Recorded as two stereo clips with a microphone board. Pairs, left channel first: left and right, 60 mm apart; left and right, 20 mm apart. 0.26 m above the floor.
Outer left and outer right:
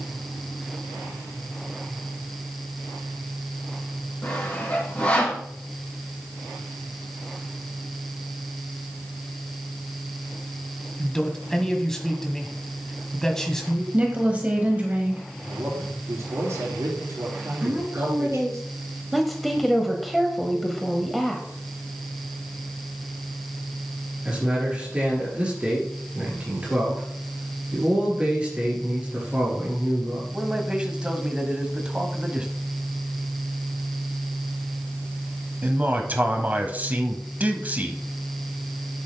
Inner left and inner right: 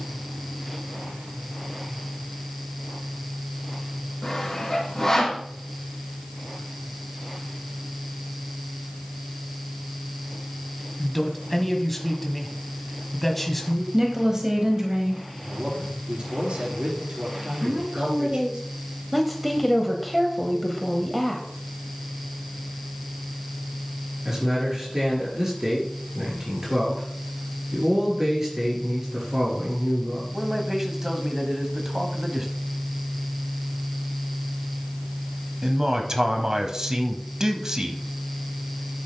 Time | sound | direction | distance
4.2 | sawing | 20° left (ahead or behind) | 4.5 m
11.0 | a man speaking | 10° left (ahead or behind) | 1.6 m
13.9 | a woman speaking | 25° right (ahead or behind) | 1.2 m
15.4 | a man speaking | 60° right (ahead or behind) | 4 m
17.6 | a woman speaking | 25° right (ahead or behind) | 4.5 m
19.1 | a woman speaking | centre (ahead or behind) | 1.0 m
24.2 | a man speaking | 20° right (ahead or behind) | 5 m
30.3 | a man speaking | 15° right (ahead or behind) | 1.4 m
35.6 | a man speaking | 30° right (ahead or behind) | 1.2 m